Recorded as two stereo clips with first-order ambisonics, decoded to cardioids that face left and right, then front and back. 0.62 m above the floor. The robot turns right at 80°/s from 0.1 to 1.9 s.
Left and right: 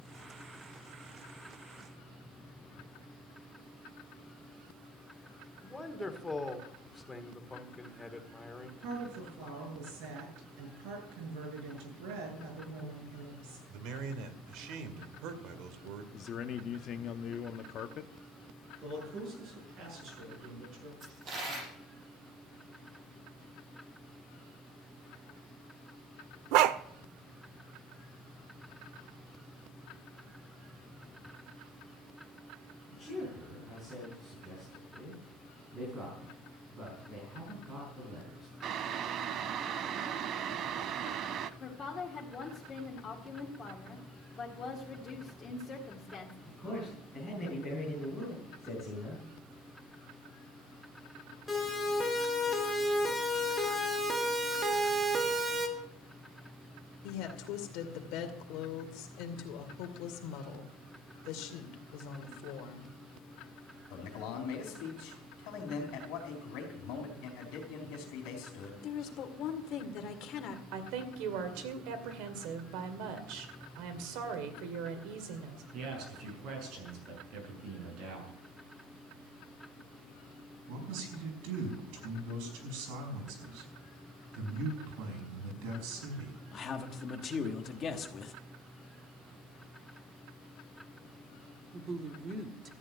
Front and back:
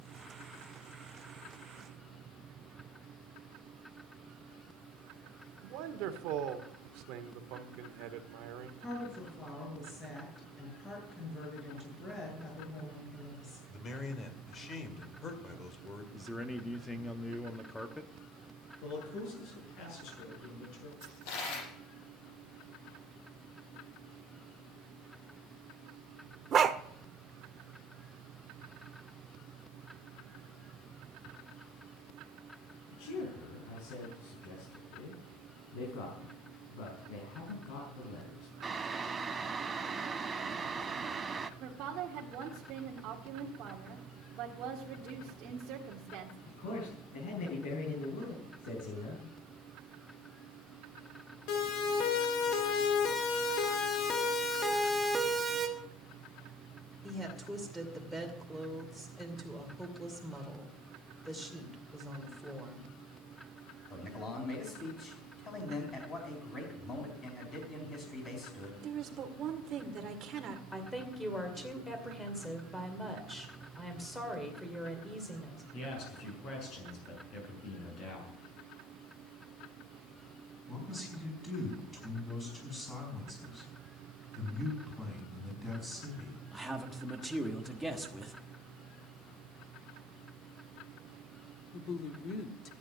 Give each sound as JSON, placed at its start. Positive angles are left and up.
{"t": 5.6, "sound": "a man speaking", "azimuth_deg": 170, "distance_m": 1.4}
{"t": 8.8, "sound": "a woman speaking", "azimuth_deg": -70, "distance_m": 7.0}
{"t": 13.7, "sound": "a man speaking", "azimuth_deg": -65, "distance_m": 1.9}
{"t": 16.1, "sound": "a man speaking", "azimuth_deg": 80, "distance_m": 0.6}
{"t": 18.8, "sound": "a man speaking", "azimuth_deg": -35, "distance_m": 7.0}
{"t": 21.0, "sound": "a dropped coin", "azimuth_deg": -25, "distance_m": 7.5}
{"t": 26.5, "sound": "a dog barking", "azimuth_deg": -120, "distance_m": 0.5}
{"t": 32.9, "sound": "a man speaking", "azimuth_deg": -20, "distance_m": 5.0}
{"t": 38.6, "sound": "boiling", "azimuth_deg": -115, "distance_m": 0.6}
{"t": 41.6, "sound": "a woman speaking", "azimuth_deg": 150, "distance_m": 1.6}
{"t": 46.5, "sound": "a man speaking", "azimuth_deg": 0, "distance_m": 6.0}
{"t": 51.5, "sound": "a siren", "azimuth_deg": 5, "distance_m": 4.0}
{"t": 57.0, "sound": "a woman speaking", "azimuth_deg": 90, "distance_m": 2.5}
{"t": 63.9, "sound": "a man speaking", "azimuth_deg": 65, "distance_m": 3.0}
{"t": 68.8, "sound": "a woman speaking", "azimuth_deg": 130, "distance_m": 1.8}
{"t": 70.7, "sound": "a woman speaking", "azimuth_deg": -85, "distance_m": 2.5}
{"t": 75.7, "sound": "a man speaking", "azimuth_deg": -50, "distance_m": 6.5}
{"t": 80.7, "sound": "a man speaking", "azimuth_deg": -80, "distance_m": 5.0}
{"t": 86.5, "sound": "a man speaking", "azimuth_deg": 100, "distance_m": 1.2}
{"t": 91.7, "sound": "a woman speaking", "azimuth_deg": -30, "distance_m": 1.2}